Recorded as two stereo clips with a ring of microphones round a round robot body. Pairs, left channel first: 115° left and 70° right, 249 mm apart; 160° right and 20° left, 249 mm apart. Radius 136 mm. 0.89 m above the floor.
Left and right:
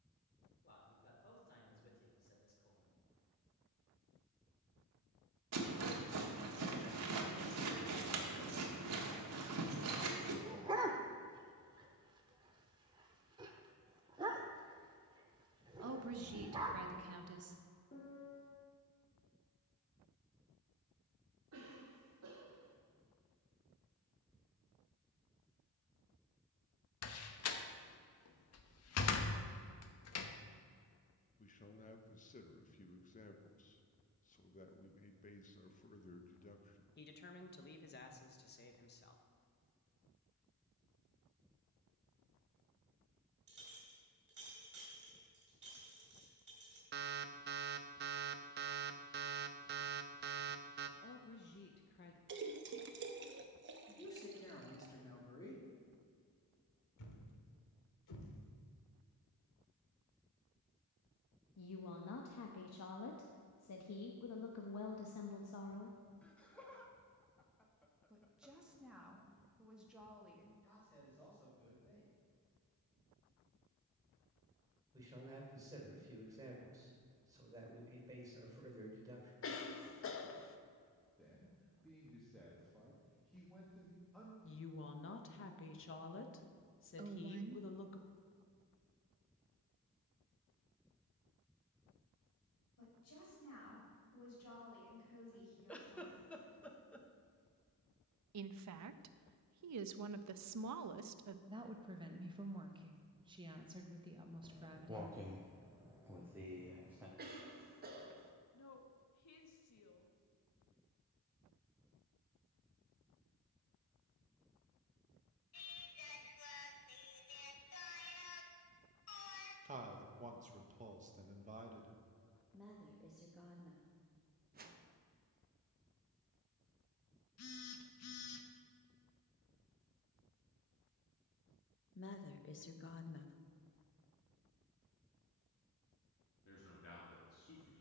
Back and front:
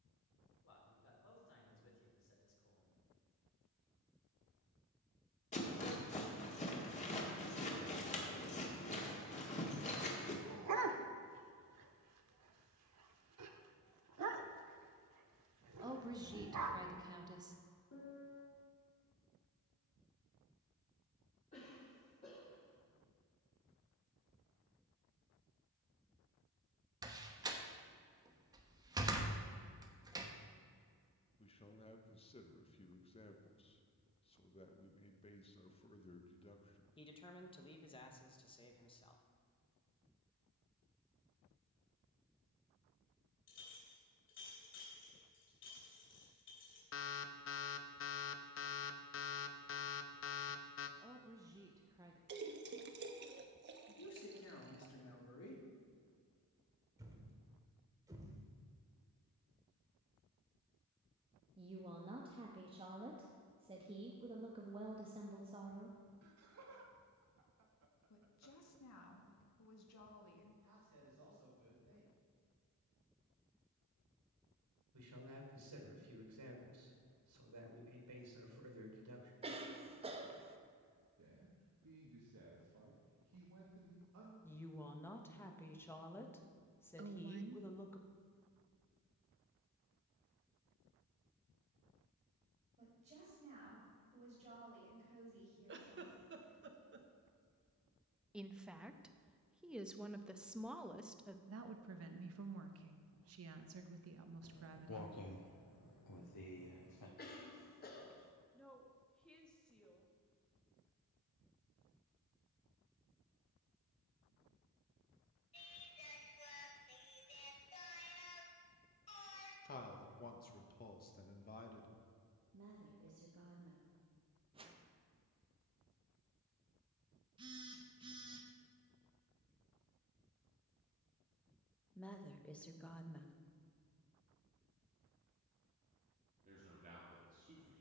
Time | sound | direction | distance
0.6 | a man speaking | 165° left | 3 m
5.5 | a rattle | 95° right | 1.5 m
10.4 | a dog barking | 5° left | 0.8 m
15.8 | a woman speaking | 50° right | 1.3 m
17.9 | a piano | 165° left | 2.5 m
21.5 | a cough | 95° right | 1.5 m
27.0 | a door slam | 95° left | 1.0 m
31.4 | a man speaking | 150° left | 1.0 m
37.0 | a man speaking | 140° left | 1.2 m
43.5 | a clink | 115° right | 3.5 m
46.9 | an alarm | 120° right | 0.7 m
51.0 | a woman speaking | 95° left | 0.8 m
52.3 | a splash | 25° right | 0.9 m
53.9 | a man speaking | 170° right | 2.5 m
57.0 | a thud | 100° left | 1.3 m
61.6 | a woman speaking | 90° left | 0.9 m
66.2 | laughter | 30° left | 1.9 m
68.1 | a woman speaking | 155° right | 1.4 m
70.6 | a man speaking | 30° left | 4 m
74.9 | a man speaking | 10° left | 3 m
79.4 | a cough | 85° left | 1.2 m
81.2 | a man speaking | 25° left | 1.6 m
84.4 | a woman speaking | 125° left | 1.2 m
87.0 | a woman speaking | 15° right | 0.6 m
92.8 | a woman speaking | 85° left | 5 m
95.7 | a giggle | 30° left | 1.1 m
98.3 | a woman speaking | 65° right | 0.7 m
101.5 | a woman speaking | 5° left | 0.8 m
104.4 | footsteps | 135° right | 1.1 m
107.2 | a cough | 115° right | 1.5 m
108.5 | a woman speaking | 115° left | 1.3 m
115.5 | singing | 140° left | 1.0 m
119.7 | a man speaking | 120° right | 1.3 m
122.5 | a woman speaking | 20° left | 1.3 m
124.5 | a whoosh | 35° right | 1.0 m
127.4 | a phone buzzing | 95° left | 1.1 m
131.9 | a woman speaking | 120° left | 1.0 m
136.4 | a man speaking | 80° left | 2.0 m